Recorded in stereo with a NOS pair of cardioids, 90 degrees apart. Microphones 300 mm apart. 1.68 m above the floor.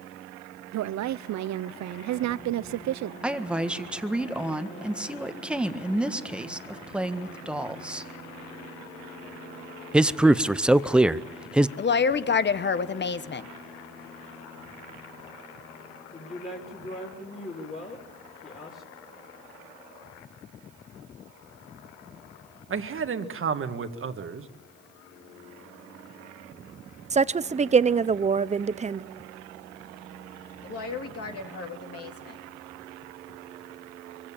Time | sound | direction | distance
0.7 | a woman speaking | 65° right | 0.8 m
3.2 | a woman speaking | 5° right | 1.6 m
9.9 | a man speaking | 5° right | 0.7 m
11.8 | a woman speaking | 35° left | 1.2 m
16.1 | a woman speaking | 25° left | 3.5 m
22.7 | a man speaking | 45° right | 1.8 m
27.1 | a woman speaking | 25° right | 0.7 m
30.6 | a woman speaking | 50° left | 2.5 m